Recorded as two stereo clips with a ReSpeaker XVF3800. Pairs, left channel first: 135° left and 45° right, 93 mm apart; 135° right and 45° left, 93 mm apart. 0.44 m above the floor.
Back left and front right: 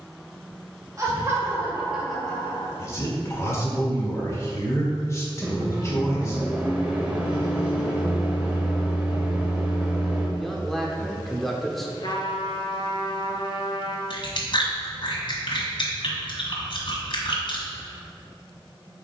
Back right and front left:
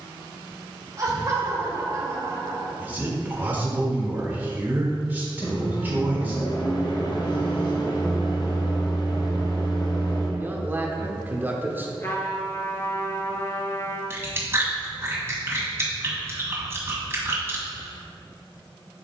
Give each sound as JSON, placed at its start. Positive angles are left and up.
{"t": 1.0, "sound": "laughter", "azimuth_deg": 0, "distance_m": 2.5}
{"t": 2.8, "sound": "a man speaking", "azimuth_deg": 100, "distance_m": 1.5}
{"t": 5.4, "sound": "a microwave", "azimuth_deg": -125, "distance_m": 1.2}
{"t": 10.4, "sound": "a man speaking", "azimuth_deg": 45, "distance_m": 0.7}
{"t": 12.0, "sound": "a trumpet", "azimuth_deg": 165, "distance_m": 1.0}
{"t": 14.1, "sound": "chewing", "azimuth_deg": 110, "distance_m": 1.7}